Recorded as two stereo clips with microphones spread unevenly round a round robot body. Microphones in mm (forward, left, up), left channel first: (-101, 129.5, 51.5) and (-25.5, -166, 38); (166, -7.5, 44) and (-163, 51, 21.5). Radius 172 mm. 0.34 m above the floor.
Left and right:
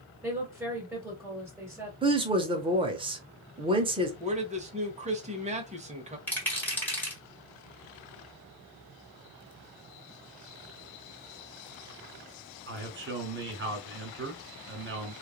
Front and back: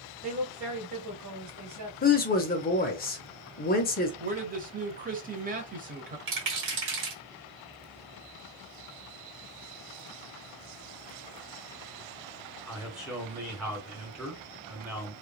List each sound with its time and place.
0.2 s a woman speaking: 160° right, 1.6 m
2.0 s a woman speaking: 35° right, 0.9 m
4.2 s a man speaking: 135° right, 1.2 m
6.3 s a rattle: 170° right, 1.8 m
12.7 s a man speaking: 105° right, 1.9 m